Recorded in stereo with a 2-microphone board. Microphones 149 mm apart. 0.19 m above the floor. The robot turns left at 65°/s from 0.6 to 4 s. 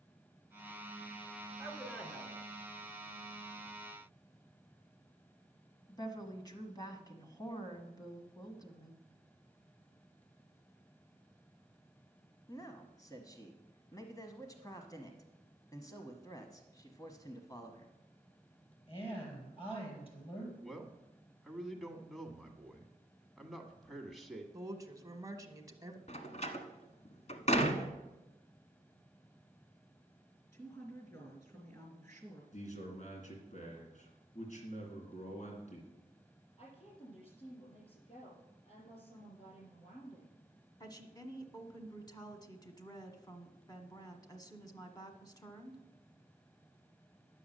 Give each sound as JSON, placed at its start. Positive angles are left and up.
{"t": 1.6, "sound": "a man speaking", "azimuth_deg": -150, "distance_m": 2.5}
{"t": 5.9, "sound": "a woman speaking", "side_deg": 25, "distance_m": 1.5}
{"t": 12.5, "sound": "a man speaking", "side_deg": 25, "distance_m": 1.0}
{"t": 18.9, "sound": "a woman speaking", "side_deg": 35, "distance_m": 5.5}
{"t": 20.6, "sound": "a man speaking", "side_deg": 0, "distance_m": 1.5}
{"t": 24.5, "sound": "a woman speaking", "side_deg": -25, "distance_m": 1.1}
{"t": 26.1, "sound": "a door slam", "side_deg": 50, "distance_m": 1.3}
{"t": 30.5, "sound": "a woman speaking", "side_deg": 20, "distance_m": 3.5}
{"t": 32.5, "sound": "a man speaking", "side_deg": 55, "distance_m": 2.5}
{"t": 36.6, "sound": "a woman speaking", "side_deg": 45, "distance_m": 6.5}
{"t": 40.8, "sound": "a woman speaking", "side_deg": 25, "distance_m": 1.4}